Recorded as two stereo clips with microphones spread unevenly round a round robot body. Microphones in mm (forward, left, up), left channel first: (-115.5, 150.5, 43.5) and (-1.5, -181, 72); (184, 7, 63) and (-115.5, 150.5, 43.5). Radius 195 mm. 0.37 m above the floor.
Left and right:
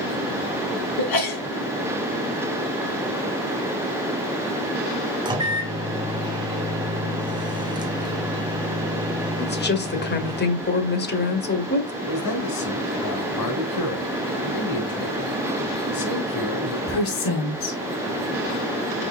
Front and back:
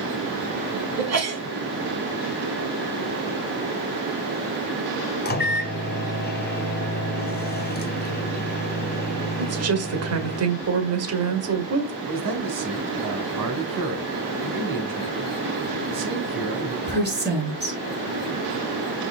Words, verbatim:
It's just the kind of thing, poor Mister Ansel. What? Is that the same? Uh, hardly current. Percent.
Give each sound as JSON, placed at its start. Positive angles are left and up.
{"t": 1.0, "sound": "a sneeze", "azimuth_deg": 120, "distance_m": 4.0}
{"t": 5.2, "sound": "a microwave", "azimuth_deg": 0, "distance_m": 1.2}
{"t": 9.4, "sound": "a woman speaking", "azimuth_deg": 155, "distance_m": 1.9}
{"t": 12.0, "sound": "a man speaking", "azimuth_deg": 135, "distance_m": 2.5}
{"t": 16.9, "sound": "a woman speaking", "azimuth_deg": 95, "distance_m": 3.5}